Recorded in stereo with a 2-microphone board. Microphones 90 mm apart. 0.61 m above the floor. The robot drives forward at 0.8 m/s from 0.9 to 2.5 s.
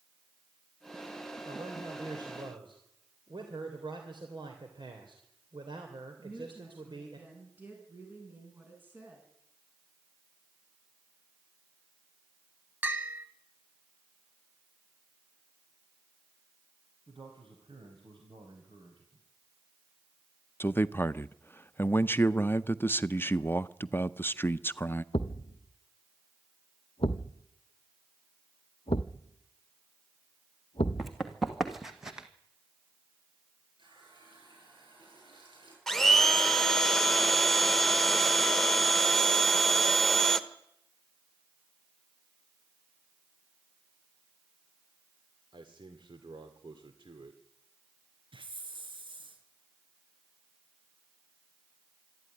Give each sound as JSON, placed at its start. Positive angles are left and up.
{"t": 1.4, "sound": "a man speaking", "side_deg": -50, "distance_m": 3.5}
{"t": 6.2, "sound": "a woman speaking", "side_deg": -20, "distance_m": 6.5}
{"t": 12.8, "sound": "a bell", "side_deg": -20, "distance_m": 1.4}
{"t": 17.1, "sound": "a man speaking", "side_deg": -70, "distance_m": 3.5}
{"t": 20.6, "sound": "a man speaking", "side_deg": 25, "distance_m": 0.5}
{"t": 25.1, "sound": "a thud", "side_deg": 85, "distance_m": 0.7}
{"t": 31.0, "sound": "running footsteps", "side_deg": 0, "distance_m": 3.0}
{"t": 33.8, "sound": "a running tap", "side_deg": -65, "distance_m": 8.5}
{"t": 35.9, "sound": "a blender", "side_deg": 5, "distance_m": 1.2}
{"t": 45.5, "sound": "a man speaking", "side_deg": -60, "distance_m": 1.7}
{"t": 48.3, "sound": "a hiss", "side_deg": -65, "distance_m": 3.0}